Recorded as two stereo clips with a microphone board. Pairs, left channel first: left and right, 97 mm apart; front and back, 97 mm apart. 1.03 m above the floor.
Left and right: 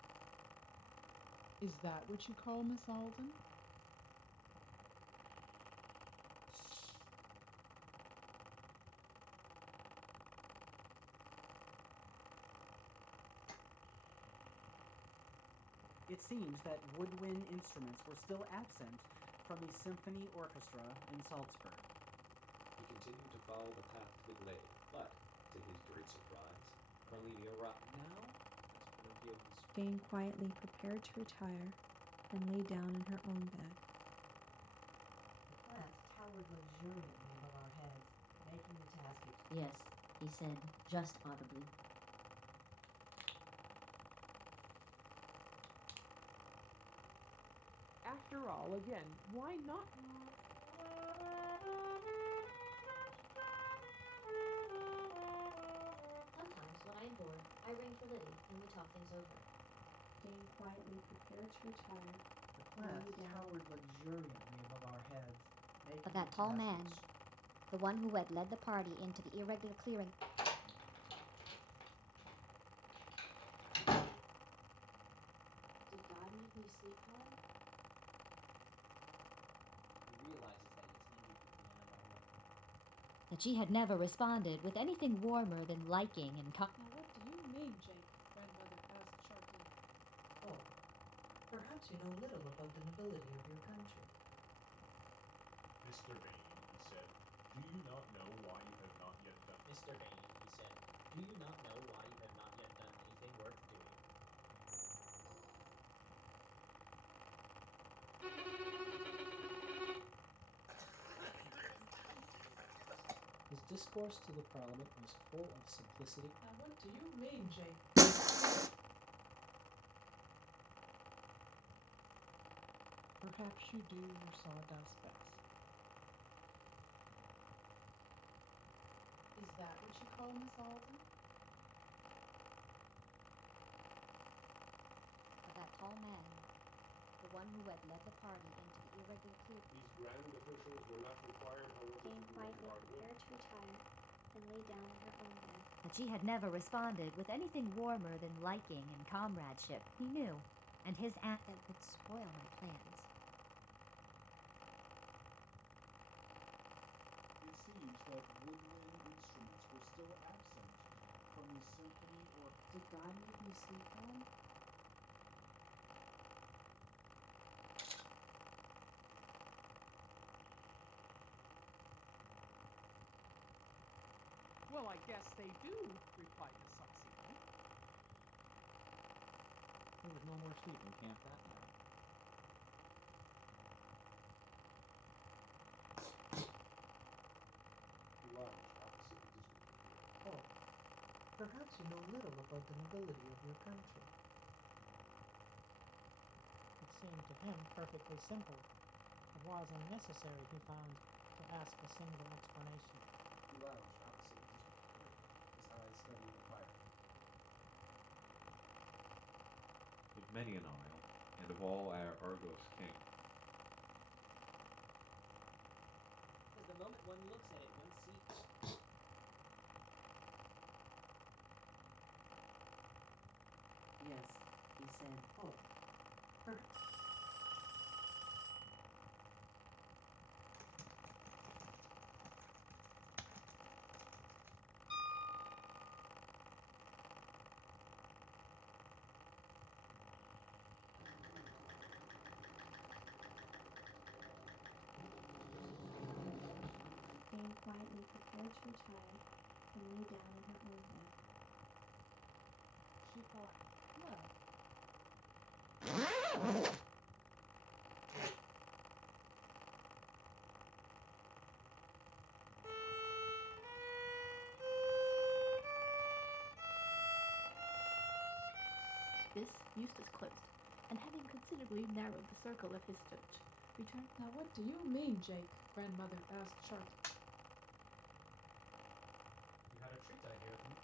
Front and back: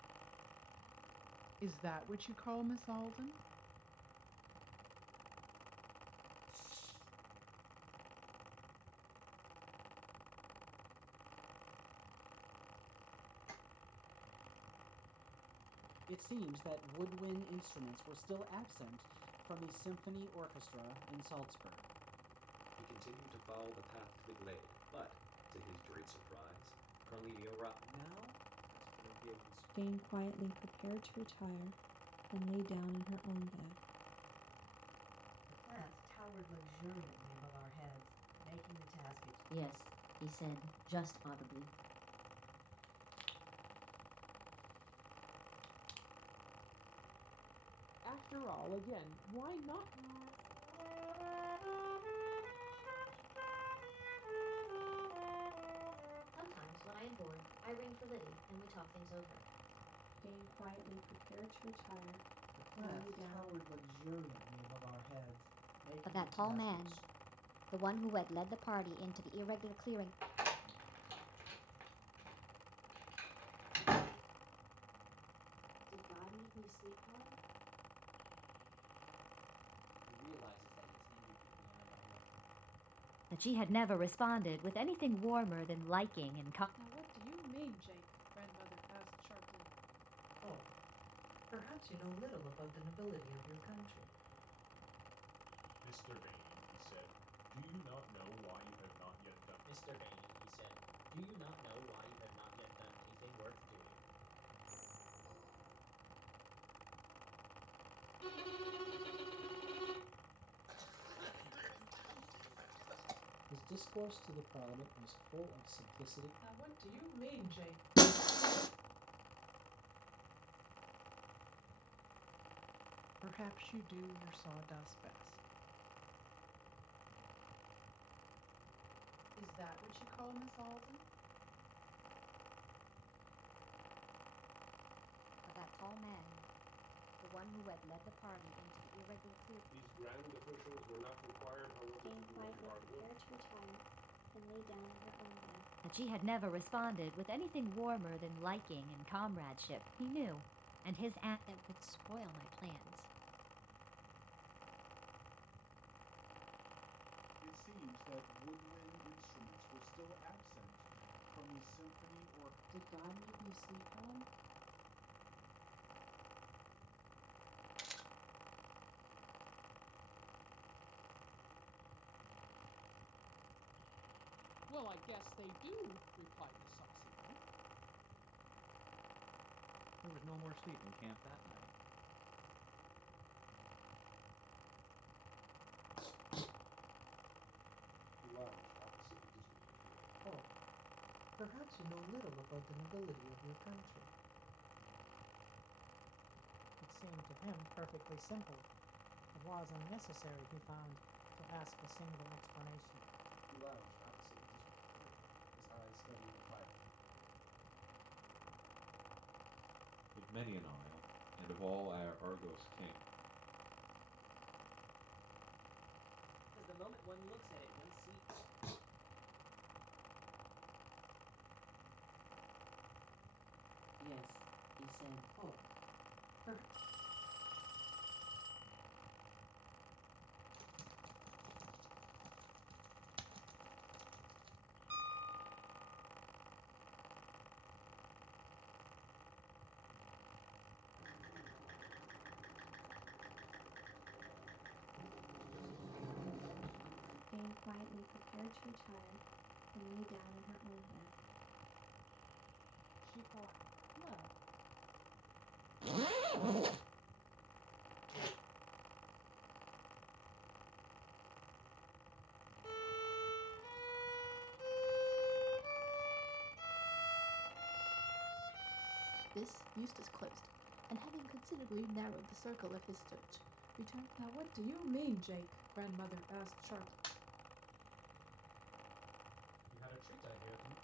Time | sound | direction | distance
1.6 | a woman speaking | 105° left | 0.7 m
6.5 | a dropped coin | 65° left | 4.5 m
13.5 | tapping | 65° left | 3.5 m
16.1 | a man speaking | 160° left | 0.9 m
22.8 | a man speaking | 95° left | 4.5 m
27.8 | a man speaking | 125° right | 2 m
29.7 | a woman speaking | straight ahead | 0.6 m
35.5 | a woman speaking | 95° left | 4.5 m
39.5 | a woman speaking | 45° left | 1.3 m
42.8 | a pop | 55° right | 0.6 m
48.0 | a woman speaking | 15° right | 0.5 m
49.9 | a flute | 95° left | 4 m
56.3 | a woman speaking | 90° left | 4 m
60.2 | a woman speaking | 70° left | 2.5 m
62.6 | a woman speaking | 160° right | 2.5 m
66.0 | a woman speaking | 40° right | 0.5 m
70.2 | a door slam | 115° left | 1.8 m
75.9 | a woman speaking | 65° right | 3.5 m
80.1 | a man speaking | 50° left | 2.5 m
83.3 | a woman speaking | 70° left | 0.5 m
86.8 | a woman speaking | 100° left | 1.7 m
90.4 | a woman speaking | 75° left | 4 m
95.8 | a man speaking | 45° left | 3.5 m
99.7 | a man speaking | 130° right | 3 m
104.7 | a squeak | 130° right | 1.6 m
108.2 | a violin | 15° right | 1.5 m
110.7 | a cough | 140° right | 0.9 m
113.5 | a man speaking | 170° right | 1.3 m
116.4 | a woman speaking | 75° left | 4.5 m
118.0 | breaking glass | 35° right | 0.7 m
123.2 | a woman speaking | 95° right | 0.9 m
129.4 | a woman speaking | 80° left | 4 m
135.5 | a woman speaking | 50° right | 0.9 m
139.7 | a man speaking | 80° left | 3.5 m
142.0 | a woman speaking | 10° left | 2.5 m
145.8 | a woman speaking | 130° left | 0.6 m
151.5 | a woman speaking | 100° left | 0.6 m
157.4 | a man speaking | 75° right | 1.9 m
162.7 | a woman speaking | 145° left | 1.8 m
167.8 | a camera shutter | 90° right | 1.1 m
174.7 | a woman speaking | 25° left | 0.6 m
180.0 | a man speaking | 100° left | 0.8 m
186.0 | writing | 30° right | 1.4 m
188.2 | a man speaking | 50° left | 3 m
190.2 | a woman speaking | 140° right | 2.5 m
196.8 | a man speaking | 50° right | 0.8 m
203.5 | a man speaking | 45° left | 2 m
210.2 | a man speaking | 160° left | 1.1 m
216.6 | a man speaking | 60° left | 2 m
218.3 | writing | 65° left | 2 m
224.0 | a woman speaking | 155° right | 2.5 m
225.4 | a woman speaking | 35° left | 3 m
226.7 | a phone ringing | 140° right | 2.5 m
230.5 | typing on a keyboard | 155° right | 0.7 m
234.9 | a piano | 110° right | 2.5 m
241.0 | typing on a keyboard | 110° right | 2.5 m
245.0 | a sliding door | 130° left | 1.4 m
247.3 | a woman speaking | 90° left | 1.6 m
253.0 | a woman speaking | 45° right | 1.0 m
255.8 | a zipper | 170° right | 0.6 m
258.1 | tape being pulled | 35° right | 1.8 m
262.6 | a violin | 35° right | 1.0 m
269.4 | a woman speaking | 155° left | 0.8 m
274.2 | a woman speaking | 130° left | 1.1 m
277.0 | a pop | 30° left | 2 m
279.7 | a man speaking | 30° left | 3.5 m